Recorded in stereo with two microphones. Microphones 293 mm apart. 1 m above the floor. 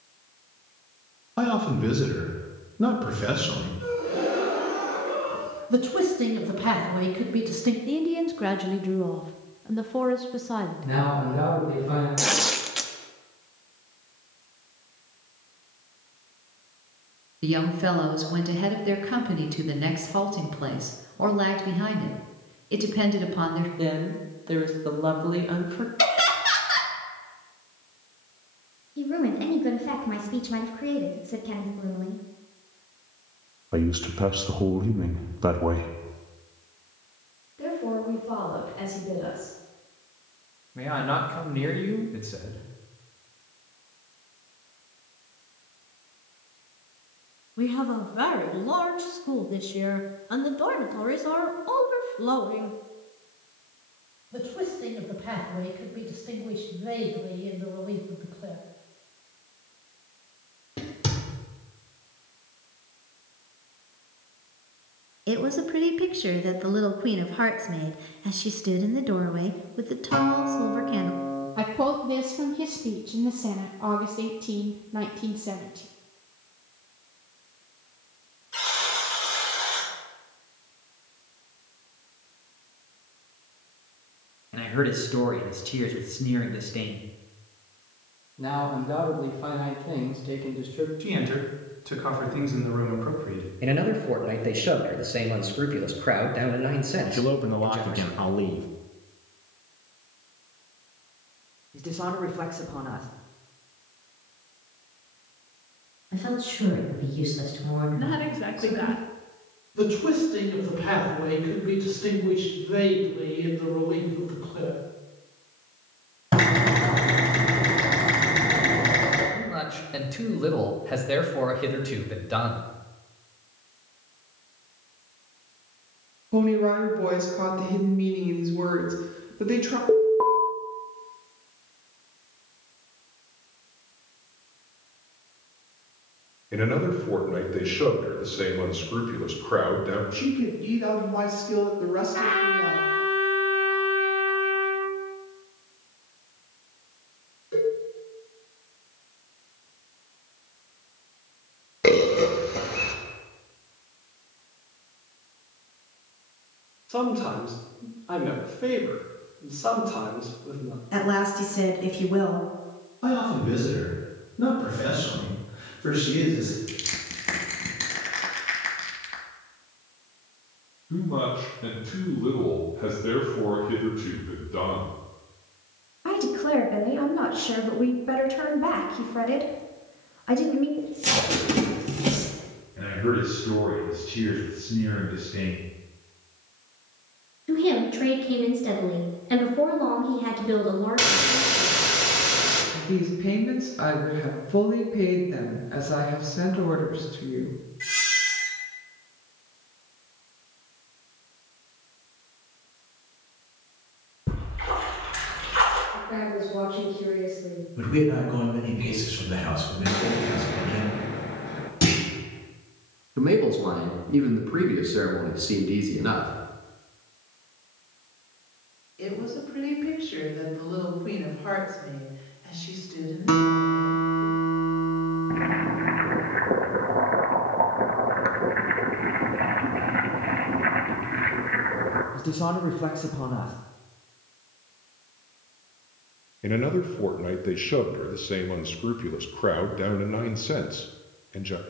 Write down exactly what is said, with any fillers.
I often visit her, not professionally. The twisting of the pathway could be distinct. The Indians gradually drew off, and the forest was silent again. Now, undoubtedly, final. The young fellows went ahead of their company to the next halting place, or lagged behind it. It depended upon their... Then there is the lovely unforgettable... He ruined any good effect my speech might have created, said Kennedy gloomily. I used to pass the whole evening that way. Therefore we followed, as he bid us. May I not come near you? It said. We have a very large school this year, and the dormitories are overflowing. The twisting of the pathway could be distinguished vaguely in the relief of the cliff. It was a pretty picture that the little Queen of Hearts made as she stood in the doorway with the tall silver candle. I quote this from his speech in the Senate, August eighteenth, nineteen seventy. And I heard his story and his tears with sneering disdain. Now undoubtedly finite things taken distributed. She entered, took off her things in the room appropriated. In another fortnight, they shoved her, the same unscrupulous crowd, down to nine cents. If you'll open the lock again, I'll leave. His dishonor reflects upon us. I felt sure it would be useless to warn her. Not exactly that. The twisting of the pathway could be distinguished vaguely in the relief of the cliff. Too much and too little has therefore hitherto been done. Pony Rider boys caught the hidden meaning in these words, but they tried. In another fortnight, they shoved her, the same unscrupulous crowd, down. She can eat out of my skillet the rest of her life. Sometimes I met with favor, and sometimes with none. At last he said, if you will. I often visit her, not professionally. For she is too much and too little has therefore hitherto been done. I declare, Billy, I'm not sure, but we'd better turn back, he fretted. I didn't mean... And I heard his story, his tears with sneer and disdain. To him, trade came in steadily, and before long he had to build a large... These payments I would have fully paid them, as I have sent orders to you. The crowd was watching curiously. But we had not gone many paces from the house when Miss Woodhouse broke in. To Mabel's mind, even the previous ceremony seemed easy enough. It was a pretty picture that the little Queen of Hearts made as she stood in the His dishonor reflects upon us. In another fortnight, they shoved her, the same unscrupulous crowd, down to nine cents. And Jack.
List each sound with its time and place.
1.4 s a man speaking: centre (ahead or behind), 1.2 m
3.8 s a gasp: 65° right (ahead or behind), 1.8 m
5.7 s a man speaking: 65° right (ahead or behind), 1.3 m
7.9 s a woman speaking: centre (ahead or behind), 0.6 m
10.8 s a man speaking: 50° left (ahead or behind), 3.5 m
12.2 s tearing paper: centre (ahead or behind), 0.5 m
17.4 s a woman speaking: 45° right (ahead or behind), 0.9 m
23.8 s a woman speaking: 20° right (ahead or behind), 1.1 m
26.0 s laughter: 50° left (ahead or behind), 1.0 m
29.0 s a woman speaking: 35° left (ahead or behind), 1.3 m
33.7 s a man speaking: 15° right (ahead or behind), 0.7 m
37.6 s a woman speaking: 55° left (ahead or behind), 3 m
40.8 s a man speaking: 5° left (ahead or behind), 1.6 m
47.6 s a woman speaking: 75° left (ahead or behind), 0.8 m
54.3 s a man speaking: 5° right (ahead or behind), 3.5 m
60.8 s a crack: 20° left (ahead or behind), 1.5 m
65.3 s a woman speaking: 45° right (ahead or behind), 0.6 m
70.1 s a guitar: 65° left (ahead or behind), 3 m
71.6 s a woman speaking: 15° right (ahead or behind), 0.6 m
78.5 s a buzzer: 70° left (ahead or behind), 3 m
84.5 s a man speaking: 65° left (ahead or behind), 0.9 m
88.4 s a man speaking: 15° left (ahead or behind), 1.4 m
91.0 s a man speaking: 70° right (ahead or behind), 1.6 m
93.6 s a man speaking: 30° right (ahead or behind), 1.1 m
97.0 s a man speaking: 55° left (ahead or behind), 0.7 m
101.7 s a man speaking: 5° right (ahead or behind), 1.1 m
106.1 s a woman speaking: 40° left (ahead or behind), 2.5 m
108.0 s a woman speaking: 45° left (ahead or behind), 0.9 m
109.8 s a man speaking: 65° left (ahead or behind), 3.5 m
116.3 s typing on a keyboard: 20° right (ahead or behind), 2.5 m
119.3 s a man speaking: centre (ahead or behind), 1.3 m
126.3 s a woman speaking: 30° right (ahead or behind), 1.4 m
129.9 s an alarm: 10° right (ahead or behind), 0.8 m
136.5 s a man speaking: centre (ahead or behind), 2.5 m
140.1 s a woman speaking: 45° left (ahead or behind), 2 m
142.1 s a trumpet: 25° left (ahead or behind), 1.3 m
147.5 s a cowbell: 65° left (ahead or behind), 3.5 m
151.8 s a bird: 35° left (ahead or behind), 0.8 m
156.9 s a man speaking: 5° left (ahead or behind), 2.5 m
160.9 s a woman speaking: 50° left (ahead or behind), 1.9 m
163.0 s a man speaking: 70° left (ahead or behind), 2.5 m
166.7 s crushing: 25° left (ahead or behind), 1.2 m
170.9 s a man speaking: 60° left (ahead or behind), 1.5 m
176.1 s a woman speaking: 65° left (ahead or behind), 1.3 m
180.8 s tape being pulled: 25° right (ahead or behind), 1.3 m
182.8 s a man speaking: 45° left (ahead or behind), 3 m
187.5 s a woman speaking: 40° left (ahead or behind), 1.9 m
191.0 s a hiss: 50° right (ahead or behind), 1.3 m
192.7 s a woman speaking: 45° left (ahead or behind), 1.2 m
197.8 s a squeak: 45° left (ahead or behind), 1.6 m
204.3 s a splash: 45° left (ahead or behind), 3 m
205.9 s a woman speaking: 55° left (ahead or behind), 3 m
207.8 s a man speaking: 70° left (ahead or behind), 4 m
209.8 s an explosion: 40° left (ahead or behind), 0.7 m
211.8 s a clunk: 60° left (ahead or behind), 1.6 m
213.2 s a man speaking: 70° right (ahead or behind), 1.4 m
219.0 s a woman speaking: 65° left (ahead or behind), 3.5 m
223.3 s a guitar: 65° left (ahead or behind), 2 m
225.3 s boiling: 35° right (ahead or behind), 0.5 m
232.1 s a man speaking: 20° left (ahead or behind), 0.7 m
236.4 s a man speaking: 30° left (ahead or behind), 0.7 m